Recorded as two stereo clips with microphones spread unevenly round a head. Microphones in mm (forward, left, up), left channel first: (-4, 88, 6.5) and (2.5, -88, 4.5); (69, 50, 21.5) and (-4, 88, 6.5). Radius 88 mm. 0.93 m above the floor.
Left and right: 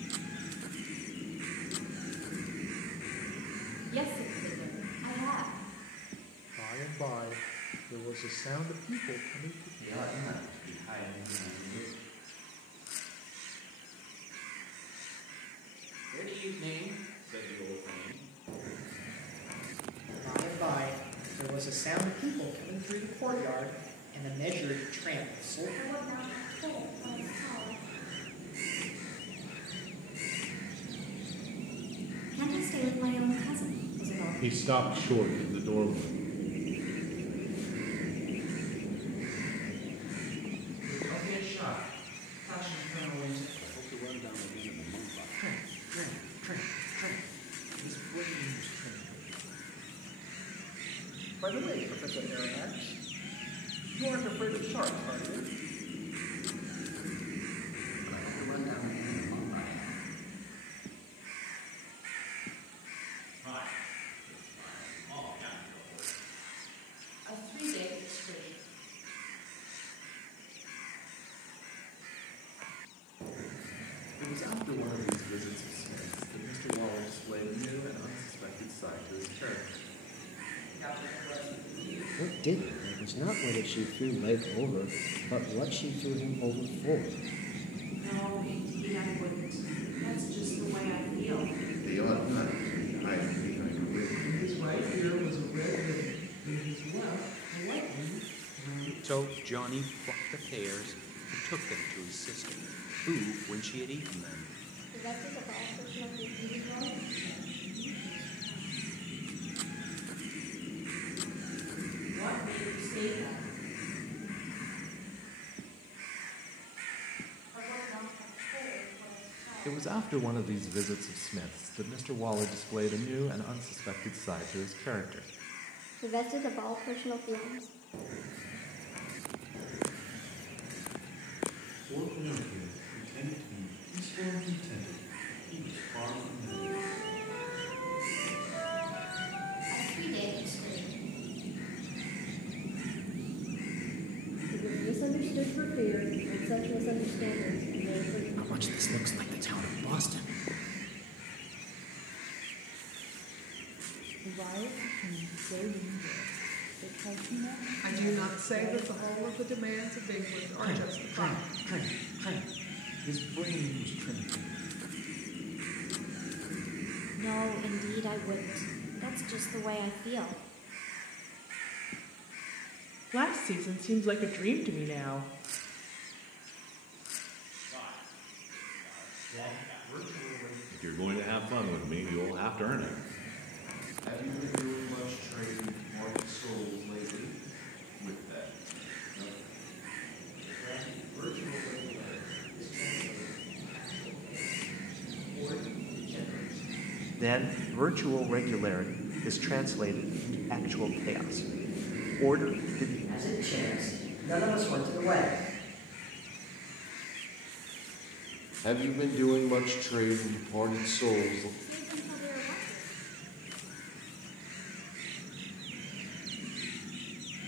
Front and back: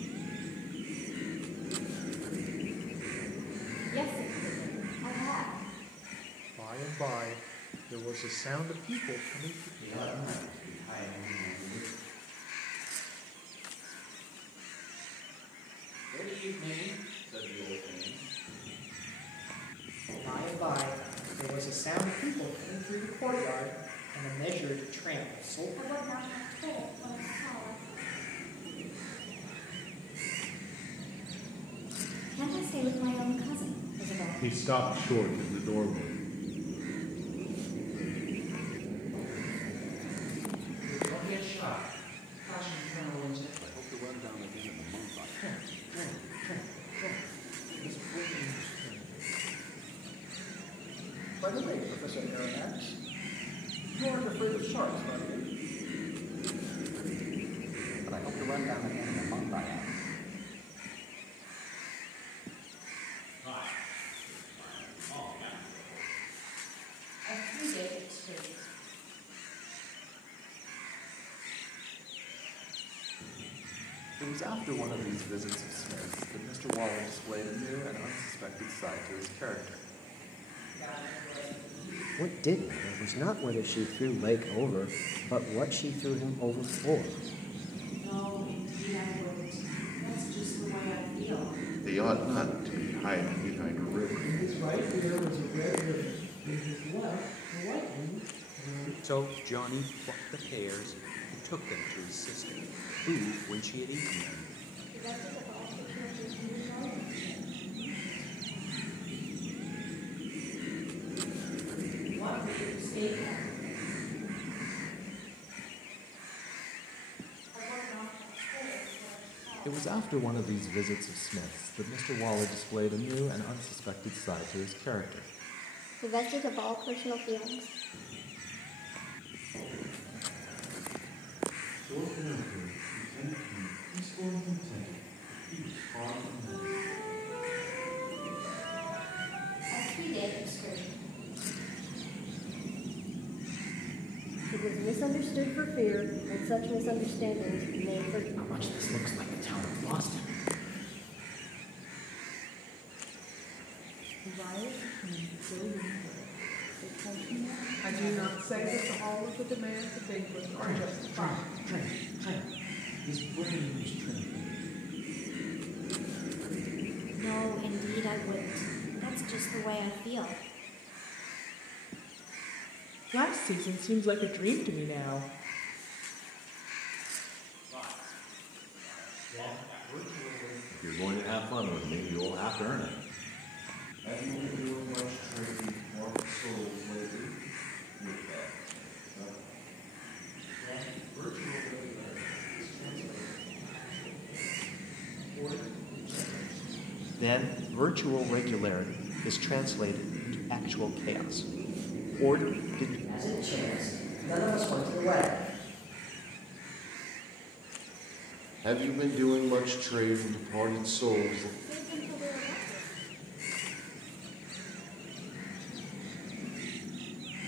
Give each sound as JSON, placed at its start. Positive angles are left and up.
{"t": 3.9, "sound": "a woman speaking", "azimuth_deg": -85, "distance_m": 2.5}
{"t": 6.6, "sound": "a man speaking", "azimuth_deg": 90, "distance_m": 0.6}
{"t": 9.8, "sound": "a man speaking", "azimuth_deg": -25, "distance_m": 5.5}
{"t": 16.1, "sound": "a man speaking", "azimuth_deg": -110, "distance_m": 1.6}
{"t": 20.2, "sound": "a man speaking", "azimuth_deg": -45, "distance_m": 1.6}
{"t": 25.8, "sound": "a woman speaking", "azimuth_deg": -40, "distance_m": 2.5}
{"t": 32.3, "sound": "a woman speaking", "azimuth_deg": -105, "distance_m": 2.5}
{"t": 34.4, "sound": "a man speaking", "azimuth_deg": -80, "distance_m": 0.7}
{"t": 40.9, "sound": "a woman speaking", "azimuth_deg": -20, "distance_m": 5.0}
{"t": 43.5, "sound": "a man speaking", "azimuth_deg": 145, "distance_m": 1.1}
{"t": 45.4, "sound": "a man speaking", "azimuth_deg": -75, "distance_m": 1.3}
{"t": 51.4, "sound": "a man speaking", "azimuth_deg": -5, "distance_m": 1.8}
{"t": 58.1, "sound": "a man speaking", "azimuth_deg": 85, "distance_m": 1.7}
{"t": 63.4, "sound": "a man speaking", "azimuth_deg": -30, "distance_m": 6.0}
{"t": 67.2, "sound": "a woman speaking", "azimuth_deg": -65, "distance_m": 4.5}
{"t": 74.2, "sound": "a man speaking", "azimuth_deg": 80, "distance_m": 1.4}
{"t": 80.7, "sound": "a man speaking", "azimuth_deg": -70, "distance_m": 6.0}
{"t": 82.2, "sound": "a man speaking", "azimuth_deg": 35, "distance_m": 0.7}
{"t": 88.0, "sound": "a woman speaking", "azimuth_deg": -50, "distance_m": 6.0}
{"t": 91.8, "sound": "a man speaking", "azimuth_deg": 65, "distance_m": 1.4}
{"t": 94.2, "sound": "a woman speaking", "azimuth_deg": -80, "distance_m": 4.5}
{"t": 99.0, "sound": "a man speaking", "azimuth_deg": 0, "distance_m": 0.5}
{"t": 104.9, "sound": "a woman speaking", "azimuth_deg": 175, "distance_m": 1.2}
{"t": 106.4, "sound": "a woman speaking", "azimuth_deg": -50, "distance_m": 5.5}
{"t": 112.1, "sound": "a woman speaking", "azimuth_deg": -35, "distance_m": 4.5}
{"t": 117.5, "sound": "a woman speaking", "azimuth_deg": -60, "distance_m": 5.5}
{"t": 119.7, "sound": "a man speaking", "azimuth_deg": 0, "distance_m": 0.6}
{"t": 126.0, "sound": "a woman speaking", "azimuth_deg": 15, "distance_m": 1.1}
{"t": 131.9, "sound": "a man speaking", "azimuth_deg": -135, "distance_m": 2.5}
{"t": 136.5, "sound": "a flute", "azimuth_deg": -115, "distance_m": 4.0}
{"t": 139.7, "sound": "a woman speaking", "azimuth_deg": -75, "distance_m": 5.0}
{"t": 144.5, "sound": "a woman speaking", "azimuth_deg": 35, "distance_m": 1.0}
{"t": 148.4, "sound": "a man speaking", "azimuth_deg": -110, "distance_m": 0.9}
{"t": 154.2, "sound": "a woman speaking", "azimuth_deg": -125, "distance_m": 0.7}
{"t": 157.8, "sound": "a woman speaking", "azimuth_deg": -115, "distance_m": 1.3}
{"t": 160.6, "sound": "a man speaking", "azimuth_deg": -165, "distance_m": 1.2}
{"t": 167.2, "sound": "a woman speaking", "azimuth_deg": -25, "distance_m": 1.0}
{"t": 173.1, "sound": "a woman speaking", "azimuth_deg": 10, "distance_m": 1.1}
{"t": 177.7, "sound": "a man speaking", "azimuth_deg": -150, "distance_m": 4.0}
{"t": 179.3, "sound": "a man speaking", "azimuth_deg": -80, "distance_m": 3.5}
{"t": 180.7, "sound": "a man speaking", "azimuth_deg": -70, "distance_m": 0.9}
{"t": 184.0, "sound": "a man speaking", "azimuth_deg": -90, "distance_m": 5.0}
{"t": 190.6, "sound": "a man speaking", "azimuth_deg": -25, "distance_m": 4.0}
{"t": 197.2, "sound": "a man speaking", "azimuth_deg": -10, "distance_m": 0.7}
{"t": 203.1, "sound": "a man speaking", "azimuth_deg": -50, "distance_m": 4.5}
{"t": 208.6, "sound": "a man speaking", "azimuth_deg": 155, "distance_m": 1.0}
{"t": 211.6, "sound": "a woman speaking", "azimuth_deg": -80, "distance_m": 1.3}